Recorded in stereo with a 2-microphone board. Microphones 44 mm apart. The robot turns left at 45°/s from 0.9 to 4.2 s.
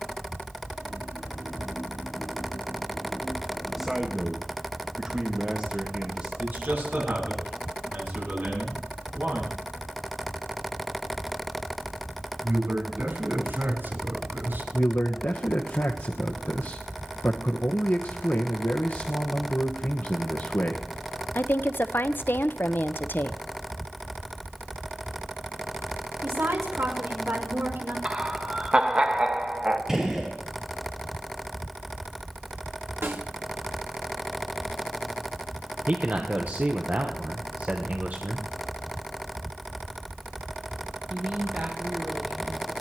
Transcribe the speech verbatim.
Side note, between master and disciple. It's just a habit. Answer the lemon. Why? We learn definite facts about this. We learn definite facts about this, but could only explain a very small number of dreams in this way. I think it's a fine stand for a man to take. Besides profiting by the more cannot... He cannot go to sea without one, said an Englishman. You mean back when you were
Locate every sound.
3.8 s a man speaking: 10° right (ahead or behind), 1.7 m; by 6.3 s 25° right (ahead or behind), 1.7 m
6.4 s a man speaking: 45° right (ahead or behind), 8 m
12.4 s a man speaking: 55° right (ahead or behind), 4 m
14.7 s a man speaking: 60° left (ahead or behind), 1.0 m
21.4 s a woman speaking: 50° left (ahead or behind), 0.6 m
26.2 s a woman speaking: 85° right, 5 m
28.1 s laughter: 25° right (ahead or behind), 1.5 m
29.9 s a gunshot: 10° right (ahead or behind), 3.5 m
33.0 s a snare drum: 65° right (ahead or behind), 2.0 m
35.9 s a man speaking: 40° right (ahead or behind), 1.0 m
41.1 s a woman speaking: 50° right (ahead or behind), 1.6 m